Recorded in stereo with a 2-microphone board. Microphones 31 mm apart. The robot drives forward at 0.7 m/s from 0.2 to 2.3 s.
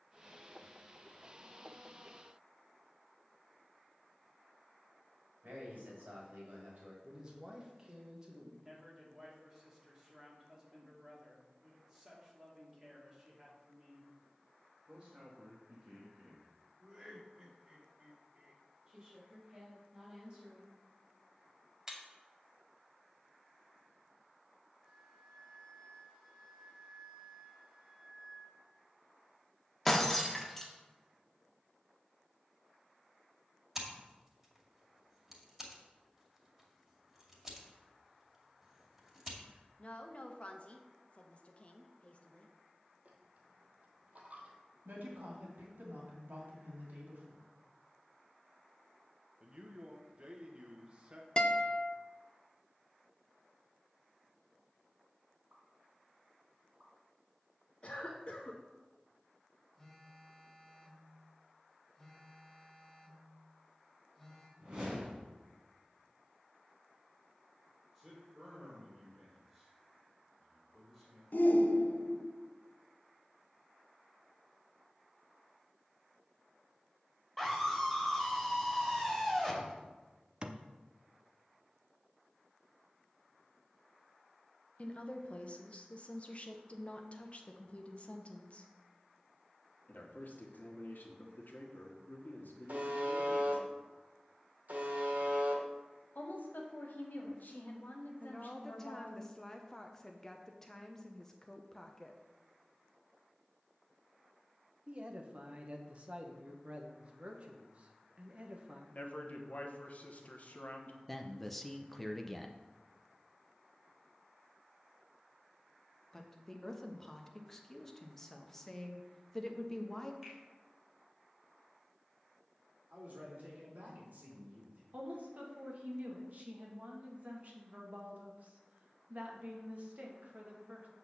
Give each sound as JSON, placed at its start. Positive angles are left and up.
{"t": 5.4, "sound": "a man speaking", "side_deg": -60, "distance_m": 3.0}
{"t": 7.0, "sound": "a man speaking", "side_deg": -20, "distance_m": 1.3}
{"t": 8.6, "sound": "a man speaking", "side_deg": -20, "distance_m": 2.5}
{"t": 14.9, "sound": "a man speaking", "side_deg": -35, "distance_m": 1.4}
{"t": 16.8, "sound": "laughter", "side_deg": -25, "distance_m": 2.5}
{"t": 18.9, "sound": "a woman speaking", "side_deg": -30, "distance_m": 4.5}
{"t": 21.9, "sound": "breaking glass", "side_deg": -20, "distance_m": 1.6}
{"t": 24.8, "sound": "a flute", "side_deg": -20, "distance_m": 3.0}
{"t": 29.9, "sound": "breaking glass", "side_deg": 5, "distance_m": 1.4}
{"t": 33.8, "sound": "scissors", "side_deg": -15, "distance_m": 2.0}
{"t": 39.8, "sound": "a woman speaking", "side_deg": 45, "distance_m": 1.0}
{"t": 43.0, "sound": "a dropped coin", "side_deg": -50, "distance_m": 1.8}
{"t": 44.9, "sound": "a woman speaking", "side_deg": -85, "distance_m": 2.0}
{"t": 49.4, "sound": "a man speaking", "side_deg": -30, "distance_m": 1.0}
{"t": 51.4, "sound": "a guitar", "side_deg": 30, "distance_m": 0.6}
{"t": 55.5, "sound": "a pop", "side_deg": -35, "distance_m": 2.5}
{"t": 57.8, "sound": "a cough", "side_deg": 40, "distance_m": 1.6}
{"t": 59.8, "sound": "a phone buzzing", "side_deg": 5, "distance_m": 1.6}
{"t": 64.6, "sound": "a whoosh", "side_deg": -25, "distance_m": 3.0}
{"t": 68.0, "sound": "a man speaking", "side_deg": -10, "distance_m": 3.5}
{"t": 71.3, "sound": "a shout", "side_deg": 80, "distance_m": 1.0}
{"t": 77.4, "sound": "a scream", "side_deg": 0, "distance_m": 3.0}
{"t": 80.4, "sound": "a thud", "side_deg": -35, "distance_m": 0.7}
{"t": 84.8, "sound": "a woman speaking", "side_deg": 45, "distance_m": 0.9}
{"t": 89.9, "sound": "a man speaking", "side_deg": 80, "distance_m": 1.6}
{"t": 92.7, "sound": "a buzzer", "side_deg": -65, "distance_m": 1.5}
{"t": 96.2, "sound": "a woman speaking", "side_deg": 85, "distance_m": 1.9}
{"t": 98.2, "sound": "a woman speaking", "side_deg": 15, "distance_m": 0.7}
{"t": 104.9, "sound": "a man speaking", "side_deg": -40, "distance_m": 1.0}
{"t": 108.9, "sound": "a man speaking", "side_deg": 55, "distance_m": 1.1}
{"t": 111.1, "sound": "a man speaking", "side_deg": 5, "distance_m": 0.6}
{"t": 116.1, "sound": "a woman speaking", "side_deg": 15, "distance_m": 1.1}
{"t": 120.2, "sound": "a finger snap", "side_deg": -10, "distance_m": 3.5}
{"t": 122.9, "sound": "a man speaking", "side_deg": -60, "distance_m": 3.0}
{"t": 124.9, "sound": "a woman speaking", "side_deg": -55, "distance_m": 1.7}